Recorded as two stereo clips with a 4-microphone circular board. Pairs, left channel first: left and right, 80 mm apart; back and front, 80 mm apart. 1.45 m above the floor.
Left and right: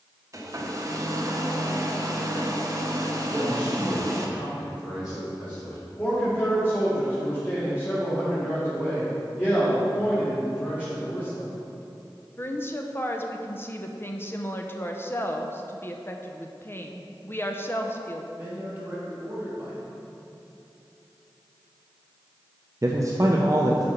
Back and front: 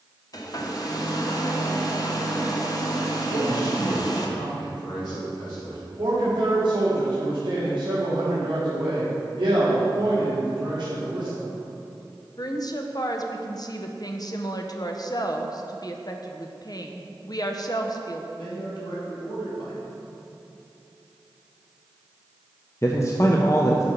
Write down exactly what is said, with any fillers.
Well, most people would stop and pray, so I suppose. Four Confederate soldiers who were standing several hundred yards away yelled and pointed in the direction of the whistle. For insofar as we conceive a thing similar to ourselves to be affected with pain, we ourselves feel Then they are directly ordered by him. Yet in spite of all that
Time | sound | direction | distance
0.3 | a hair dryer | 135° right | 0.9 m
3.3 | a man speaking | 175° right | 2.5 m
6.0 | a man speaking | 30° left | 1.8 m
12.4 | a woman speaking | 150° left | 0.6 m
18.4 | a man speaking | 160° right | 2.5 m
22.8 | a man speaking | 130° right | 0.5 m